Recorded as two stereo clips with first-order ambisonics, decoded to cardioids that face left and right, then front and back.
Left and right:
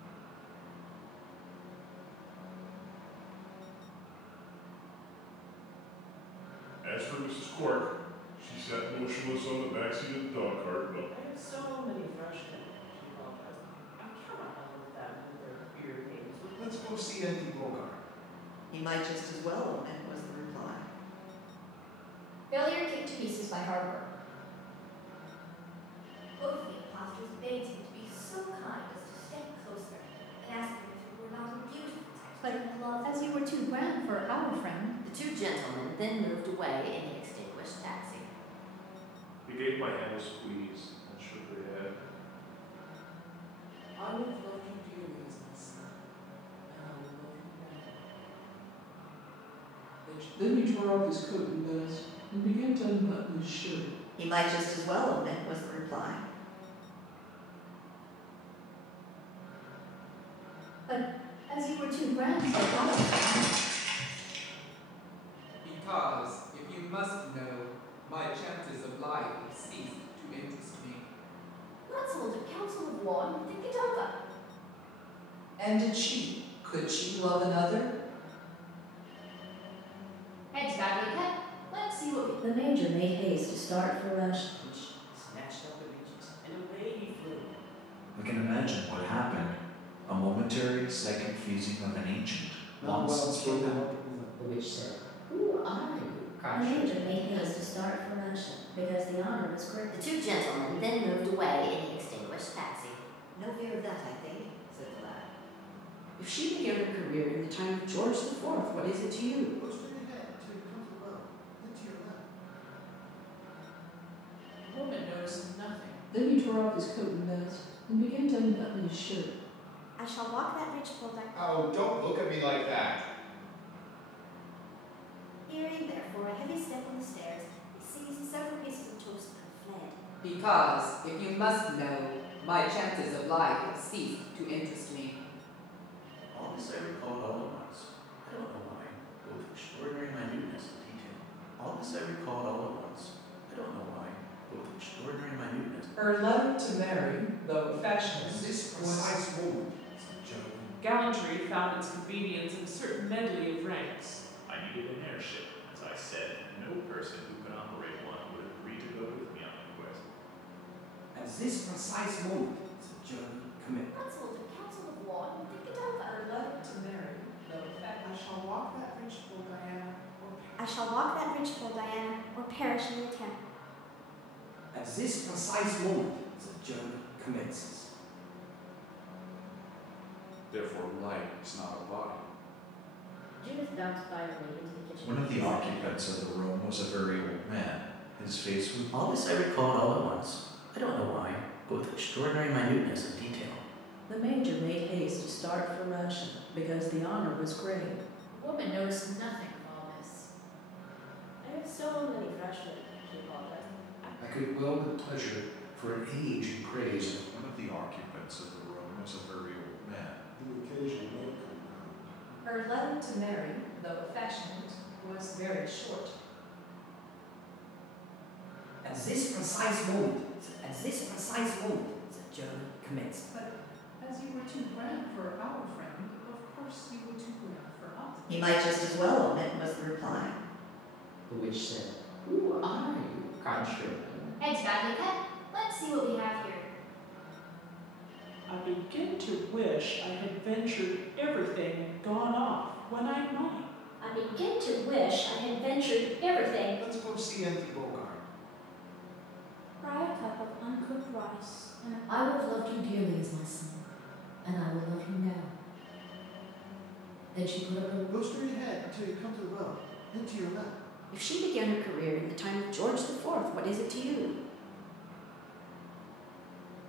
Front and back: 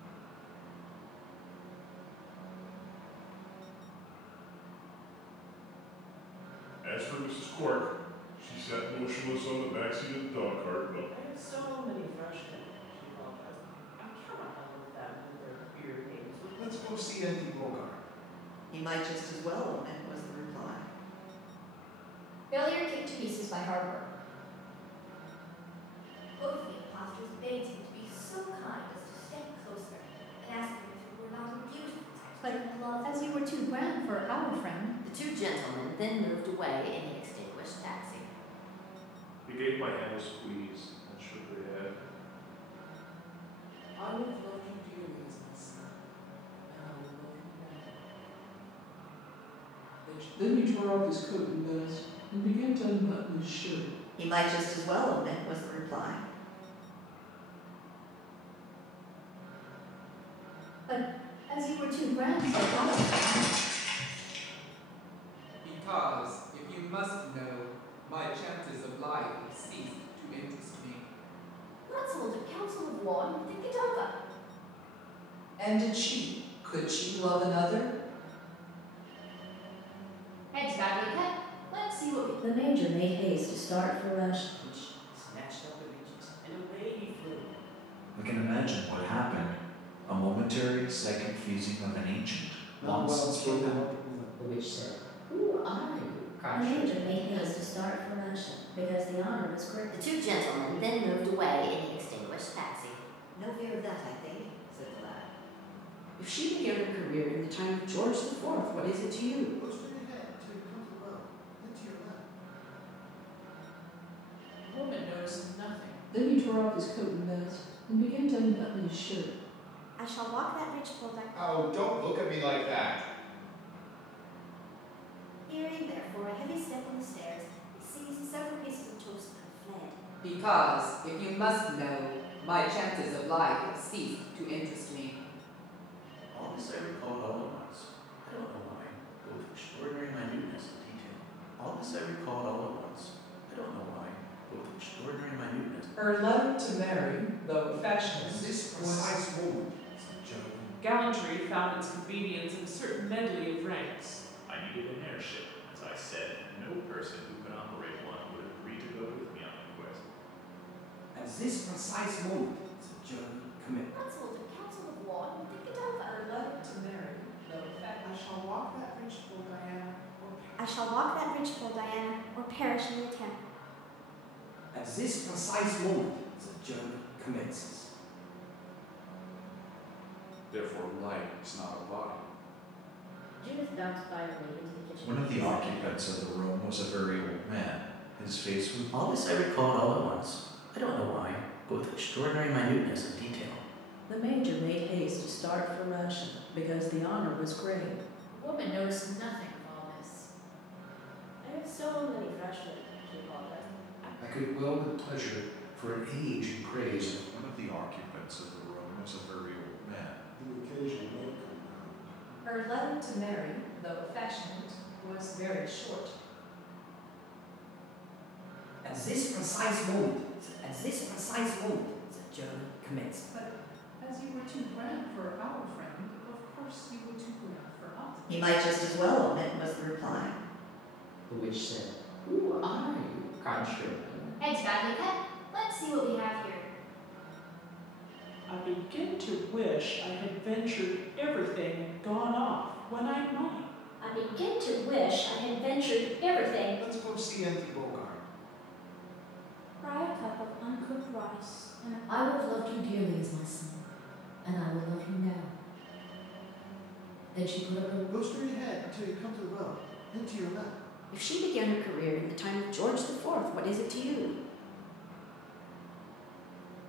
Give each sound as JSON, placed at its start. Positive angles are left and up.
{"t": 6.8, "sound": "a man speaking", "azimuth_deg": -70, "distance_m": 1.8}
{"t": 11.1, "sound": "a woman speaking", "azimuth_deg": -140, "distance_m": 1.5}
{"t": 16.6, "sound": "a man speaking", "azimuth_deg": -10, "distance_m": 0.8}
{"t": 18.7, "sound": "a woman speaking", "azimuth_deg": 75, "distance_m": 0.6}
{"t": 22.5, "sound": "a woman speaking", "azimuth_deg": -105, "distance_m": 1.3}
{"t": 26.4, "sound": "a woman speaking", "azimuth_deg": -30, "distance_m": 1.3}
{"t": 32.4, "sound": "a woman speaking", "azimuth_deg": -100, "distance_m": 0.5}
{"t": 35.0, "sound": "a woman speaking", "azimuth_deg": -45, "distance_m": 0.7}
{"t": 39.5, "sound": "a man speaking", "azimuth_deg": -110, "distance_m": 1.2}
{"t": 44.0, "sound": "a woman speaking", "azimuth_deg": -10, "distance_m": 1.1}
{"t": 50.4, "sound": "a woman speaking", "azimuth_deg": -55, "distance_m": 1.7}
{"t": 54.2, "sound": "a woman speaking", "azimuth_deg": -135, "distance_m": 0.9}
{"t": 60.9, "sound": "a woman speaking", "azimuth_deg": -155, "distance_m": 1.2}
{"t": 62.4, "sound": "crumpling", "azimuth_deg": -70, "distance_m": 0.7}
{"t": 65.6, "sound": "a woman speaking", "azimuth_deg": 180, "distance_m": 0.7}
{"t": 71.9, "sound": "a woman speaking", "azimuth_deg": -25, "distance_m": 1.2}
{"t": 75.6, "sound": "a woman speaking", "azimuth_deg": -75, "distance_m": 1.7}
{"t": 80.5, "sound": "a woman speaking", "azimuth_deg": 175, "distance_m": 0.7}
{"t": 82.4, "sound": "a woman speaking", "azimuth_deg": -60, "distance_m": 1.0}
{"t": 84.5, "sound": "a man speaking", "azimuth_deg": 140, "distance_m": 1.1}
{"t": 88.1, "sound": "a man speaking", "azimuth_deg": -155, "distance_m": 1.1}
{"t": 92.8, "sound": "a man speaking", "azimuth_deg": 15, "distance_m": 0.5}
{"t": 94.4, "sound": "a man speaking", "azimuth_deg": -75, "distance_m": 1.8}
{"t": 96.5, "sound": "a woman speaking", "azimuth_deg": -100, "distance_m": 1.1}
{"t": 99.9, "sound": "a woman speaking", "azimuth_deg": -175, "distance_m": 0.8}
{"t": 103.3, "sound": "a man speaking", "azimuth_deg": -70, "distance_m": 1.0}
{"t": 106.2, "sound": "a woman speaking", "azimuth_deg": -75, "distance_m": 1.9}
{"t": 109.6, "sound": "a man speaking", "azimuth_deg": -40, "distance_m": 1.4}
{"t": 114.6, "sound": "a woman speaking", "azimuth_deg": -25, "distance_m": 0.9}
{"t": 116.1, "sound": "a woman speaking", "azimuth_deg": 125, "distance_m": 1.3}
{"t": 120.0, "sound": "a woman speaking", "azimuth_deg": 135, "distance_m": 0.5}
{"t": 121.3, "sound": "a man speaking", "azimuth_deg": -110, "distance_m": 1.3}
{"t": 125.5, "sound": "a woman speaking", "azimuth_deg": 110, "distance_m": 0.7}
{"t": 130.2, "sound": "a woman speaking", "azimuth_deg": 75, "distance_m": 0.6}
{"t": 136.3, "sound": "a man speaking", "azimuth_deg": -135, "distance_m": 1.3}
{"t": 141.6, "sound": "a man speaking", "azimuth_deg": -10, "distance_m": 0.6}
{"t": 146.0, "sound": "a woman speaking", "azimuth_deg": -75, "distance_m": 1.7}
{"t": 148.2, "sound": "a man speaking", "azimuth_deg": -135, "distance_m": 1.6}
{"t": 150.8, "sound": "a woman speaking", "azimuth_deg": -120, "distance_m": 0.8}
{"t": 154.5, "sound": "a man speaking", "azimuth_deg": -105, "distance_m": 0.7}
{"t": 161.1, "sound": "a man speaking", "azimuth_deg": -95, "distance_m": 1.5}
{"t": 163.9, "sound": "a woman speaking", "azimuth_deg": -150, "distance_m": 0.7}
{"t": 166.0, "sound": "a woman speaking", "azimuth_deg": 150, "distance_m": 1.1}
{"t": 168.0, "sound": "a woman speaking", "azimuth_deg": -75, "distance_m": 1.8}
{"t": 170.6, "sound": "a woman speaking", "azimuth_deg": -160, "distance_m": 0.5}
{"t": 174.7, "sound": "a man speaking", "azimuth_deg": -80, "distance_m": 1.1}
{"t": 180.5, "sound": "a man speaking", "azimuth_deg": 60, "distance_m": 0.6}
{"t": 183.4, "sound": "a woman speaking", "azimuth_deg": -160, "distance_m": 1.2}
{"t": 185.0, "sound": "a man speaking", "azimuth_deg": -135, "distance_m": 0.9}
{"t": 188.9, "sound": "a man speaking", "azimuth_deg": -120, "distance_m": 0.8}
{"t": 194.1, "sound": "a woman speaking", "azimuth_deg": 0, "distance_m": 0.7}
{"t": 198.3, "sound": "a woman speaking", "azimuth_deg": -70, "distance_m": 1.7}
{"t": 201.4, "sound": "a woman speaking", "azimuth_deg": 65, "distance_m": 0.6}
{"t": 204.2, "sound": "a man speaking", "azimuth_deg": -110, "distance_m": 1.2}
{"t": 207.3, "sound": "a man speaking", "azimuth_deg": 160, "distance_m": 0.6}
{"t": 210.3, "sound": "a man speaking", "azimuth_deg": 115, "distance_m": 0.8}
{"t": 212.4, "sound": "a woman speaking", "azimuth_deg": -70, "distance_m": 1.4}
{"t": 218.8, "sound": "a man speaking", "azimuth_deg": -120, "distance_m": 1.4}
{"t": 220.6, "sound": "a man speaking", "azimuth_deg": -45, "distance_m": 0.6}
{"t": 223.3, "sound": "a woman speaking", "azimuth_deg": 150, "distance_m": 0.8}
{"t": 228.3, "sound": "a woman speaking", "azimuth_deg": 25, "distance_m": 1.0}
{"t": 231.3, "sound": "a man speaking", "azimuth_deg": -75, "distance_m": 1.9}
{"t": 234.4, "sound": "a woman speaking", "azimuth_deg": -85, "distance_m": 1.6}
{"t": 238.5, "sound": "a woman speaking", "azimuth_deg": -85, "distance_m": 0.7}
{"t": 244.0, "sound": "a woman speaking", "azimuth_deg": -45, "distance_m": 1.2}
{"t": 246.8, "sound": "a man speaking", "azimuth_deg": 10, "distance_m": 0.9}
{"t": 249.8, "sound": "a woman speaking", "azimuth_deg": -85, "distance_m": 0.8}
{"t": 252.1, "sound": "a woman speaking", "azimuth_deg": -75, "distance_m": 1.8}
{"t": 258.1, "sound": "a man speaking", "azimuth_deg": -80, "distance_m": 0.8}
{"t": 261.1, "sound": "a woman speaking", "azimuth_deg": -35, "distance_m": 0.5}